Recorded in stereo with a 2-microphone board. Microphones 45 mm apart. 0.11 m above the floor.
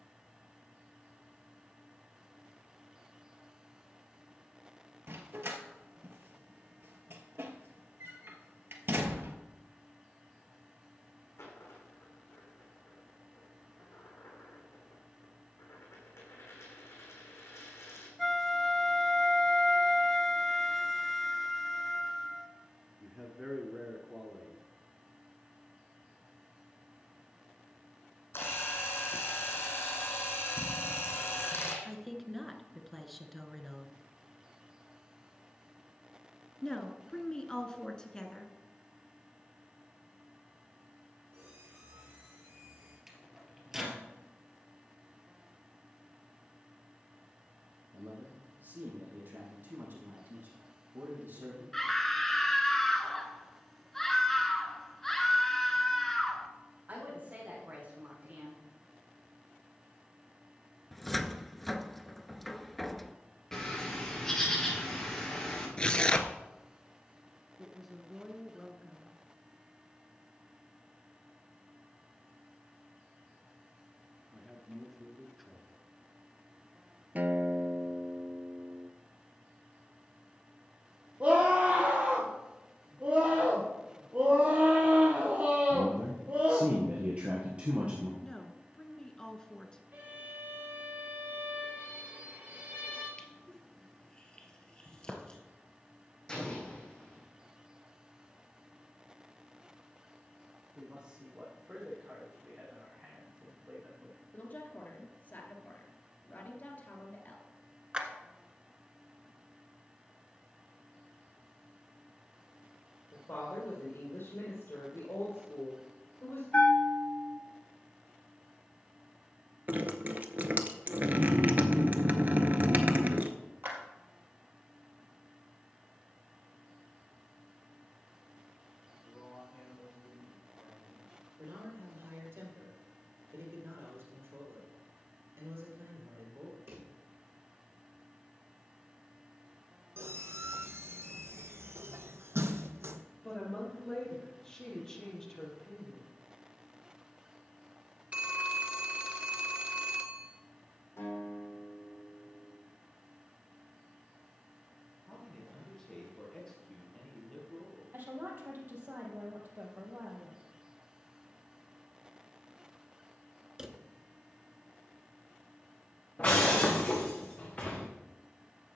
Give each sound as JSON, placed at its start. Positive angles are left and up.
{"t": 5.1, "sound": "a dog barking", "side_deg": -60, "distance_m": 1.1}
{"t": 11.4, "sound": "a dropped coin", "side_deg": 80, "distance_m": 3.5}
{"t": 18.2, "sound": "a flute", "side_deg": 5, "distance_m": 1.0}
{"t": 23.0, "sound": "a man speaking", "side_deg": -10, "distance_m": 1.2}
{"t": 28.3, "sound": "a camera shutter", "side_deg": 65, "distance_m": 2.5}
{"t": 31.9, "sound": "a woman speaking", "side_deg": 0, "distance_m": 1.2}
{"t": 36.6, "sound": "a woman speaking", "side_deg": 15, "distance_m": 1.1}
{"t": 41.3, "sound": "a squeak", "side_deg": -80, "distance_m": 5.0}
{"t": 43.1, "sound": "a microwave", "side_deg": -10, "distance_m": 2.5}
{"t": 47.9, "sound": "a man speaking", "side_deg": -55, "distance_m": 4.5}
{"t": 51.7, "sound": "a scream", "side_deg": 5, "distance_m": 1.1}
{"t": 56.9, "sound": "a woman speaking", "side_deg": -40, "distance_m": 6.0}
{"t": 60.9, "sound": "a cupboard door", "side_deg": 0, "distance_m": 0.6}
{"t": 63.5, "sound": "a bird", "side_deg": 10, "distance_m": 4.0}
{"t": 65.8, "sound": "tearing paper", "side_deg": 25, "distance_m": 0.7}
{"t": 67.6, "sound": "a woman speaking", "side_deg": 0, "distance_m": 1.2}
{"t": 74.3, "sound": "a man speaking", "side_deg": -5, "distance_m": 1.2}
{"t": 77.2, "sound": "a guitar", "side_deg": -45, "distance_m": 0.6}
{"t": 81.2, "sound": "a scream", "side_deg": -35, "distance_m": 2.5}
{"t": 85.7, "sound": "a man speaking", "side_deg": -30, "distance_m": 1.9}
{"t": 88.2, "sound": "a woman speaking", "side_deg": 15, "distance_m": 1.1}
{"t": 89.9, "sound": "a violin", "side_deg": -50, "distance_m": 4.5}
{"t": 93.2, "sound": "crushing", "side_deg": 20, "distance_m": 1.5}
{"t": 96.3, "sound": "an explosion", "side_deg": 20, "distance_m": 3.0}
{"t": 100.8, "sound": "a man speaking", "side_deg": -20, "distance_m": 5.0}
{"t": 104.3, "sound": "a woman speaking", "side_deg": 45, "distance_m": 2.0}
{"t": 107.9, "sound": "a clap", "side_deg": -25, "distance_m": 1.5}
{"t": 113.1, "sound": "a woman speaking", "side_deg": 65, "distance_m": 3.0}
{"t": 116.5, "sound": "a bell", "side_deg": 35, "distance_m": 3.0}
{"t": 119.7, "sound": "dripping", "side_deg": -45, "distance_m": 0.6}
{"t": 123.6, "sound": "a clap", "side_deg": -60, "distance_m": 2.0}
{"t": 129.0, "sound": "a man speaking", "side_deg": 30, "distance_m": 5.0}
{"t": 131.4, "sound": "a man speaking", "side_deg": -60, "distance_m": 3.0}
{"t": 136.7, "sound": "a drawer", "side_deg": -60, "distance_m": 2.0}
{"t": 140.0, "sound": "a squeak", "side_deg": -75, "distance_m": 0.6}
{"t": 143.2, "sound": "a woman speaking", "side_deg": 15, "distance_m": 3.5}
{"t": 148.1, "sound": "a phone ringing", "side_deg": -30, "distance_m": 0.9}
{"t": 151.0, "sound": "a guitar", "side_deg": 75, "distance_m": 4.0}
{"t": 155.1, "sound": "a man speaking", "side_deg": 10, "distance_m": 3.0}
{"t": 157.9, "sound": "a woman speaking", "side_deg": -50, "distance_m": 3.0}
{"t": 163.6, "sound": "a drawer", "side_deg": -15, "distance_m": 0.9}
{"t": 166.2, "sound": "breaking glass", "side_deg": 35, "distance_m": 3.0}